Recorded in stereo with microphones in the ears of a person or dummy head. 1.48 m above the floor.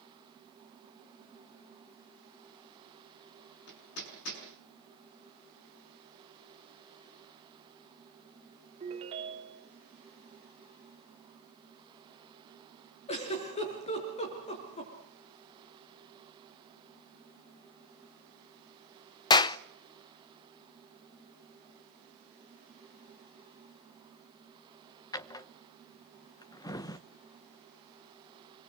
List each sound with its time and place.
3.7 s hammering: 60° left (ahead or behind), 7 m
8.8 s a ringtone: 35° right (ahead or behind), 2.5 m
13.1 s a giggle: 35° left (ahead or behind), 4.5 m
19.3 s a clap: 30° left (ahead or behind), 0.7 m
25.1 s a drawer: 15° left (ahead or behind), 0.7 m